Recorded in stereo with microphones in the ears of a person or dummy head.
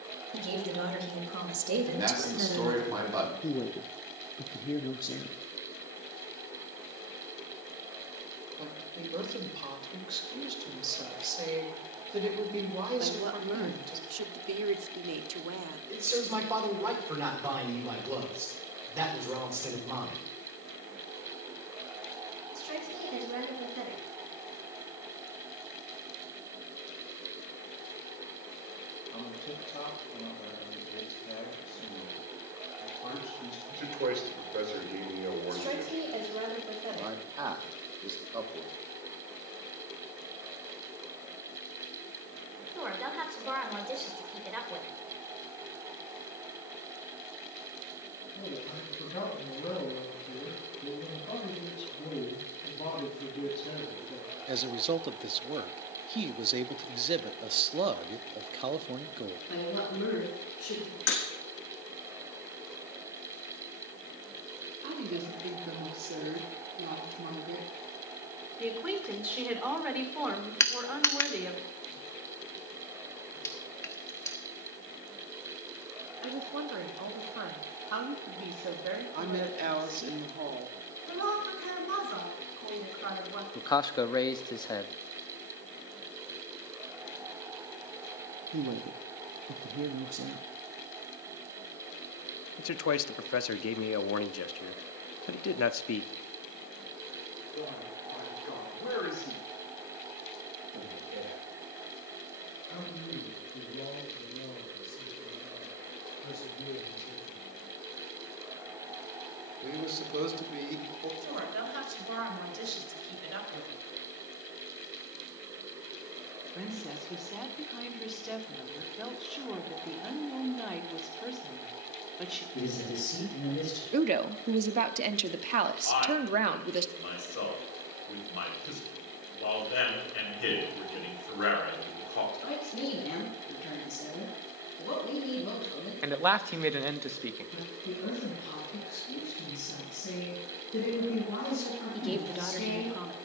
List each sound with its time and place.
0.3 s a woman speaking: 80° right, 3 m; by 2.9 s 85° right, 1.7 m
1.9 s a man speaking: 20° right (ahead or behind), 3.5 m
3.4 s a man speaking: 20° left (ahead or behind), 0.7 m
8.6 s a woman speaking: 25° right (ahead or behind), 3 m
13.0 s a woman speaking: 90° right, 1.0 m
15.9 s a man speaking: 15° right (ahead or behind), 4 m
22.5 s a woman speaking: 75° right (ahead or behind), 7 m
29.1 s a man speaking: 40° left (ahead or behind), 3.5 m
33.7 s a man speaking: 50° right (ahead or behind), 2.5 m
35.5 s a woman speaking: 25° right (ahead or behind), 3.5 m
37.0 s a man speaking: 20° right (ahead or behind), 1.5 m
42.8 s a woman speaking: 5° right (ahead or behind), 1.8 m
48.4 s a man speaking: 35° left (ahead or behind), 3.5 m
54.5 s a man speaking: 35° right (ahead or behind), 0.5 m
59.5 s a woman speaking: 80° left, 7 m
61.1 s breaking glass: 80° left, 6 m
64.8 s a woman speaking: 55° right (ahead or behind), 1.7 m
68.6 s a woman speaking: 5° right (ahead or behind), 2 m
70.6 s crushing: 20° left (ahead or behind), 1.0 m
76.2 s a woman speaking: 75° right (ahead or behind), 1.2 m
79.1 s a woman speaking: 50° right (ahead or behind), 1.6 m
81.1 s a woman speaking: 85° right, 6 m
83.5 s a man speaking: 25° left (ahead or behind), 0.5 m
88.5 s a man speaking: 80° right, 0.5 m
92.6 s a man speaking: 80° left, 0.6 m
97.5 s a man speaking: 75° left (ahead or behind), 2 m
100.7 s a man speaking: 75° right (ahead or behind), 7.5 m
102.7 s a man speaking: 80° left, 8 m
109.6 s a man speaking: 50° right (ahead or behind), 1.9 m
111.2 s a woman speaking: 80° right, 4 m
116.5 s a woman speaking: centre (ahead or behind), 1.5 m
122.5 s a man speaking: 80° left, 8 m
123.9 s a woman speaking: 40° right (ahead or behind), 0.7 m
125.8 s a man speaking: 80° left, 4 m
132.3 s a woman speaking: 60° left (ahead or behind), 5.5 m
136.0 s a man speaking: 10° right (ahead or behind), 0.6 m
137.5 s a woman speaking: 75° left (ahead or behind), 7.5 m
141.9 s a woman speaking: 5° left (ahead or behind), 1.6 m